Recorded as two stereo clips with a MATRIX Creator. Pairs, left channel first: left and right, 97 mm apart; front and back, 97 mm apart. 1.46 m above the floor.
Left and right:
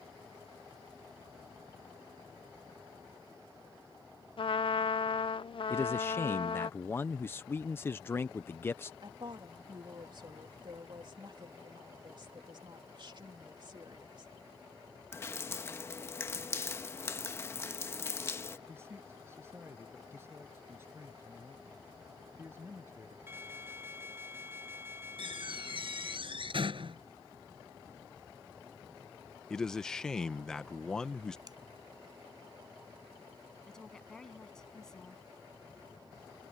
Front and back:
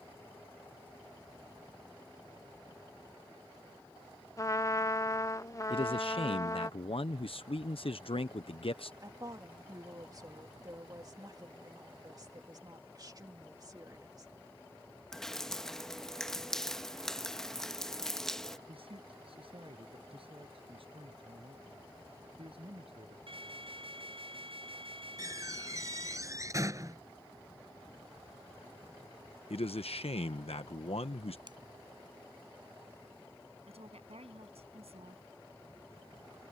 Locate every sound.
4.4 s a trumpet: 60° left
5.7 s a man speaking: 25° left
9.0 s a woman speaking: 130° right
15.1 s dripping: 80° left
18.7 s a man speaking: 155° right
23.3 s an alarm: 155° right
25.2 s a door slam: 125° right
29.5 s a man speaking: 5° left
31.5 s a finger snap: 140° right
33.7 s a woman speaking: 175° left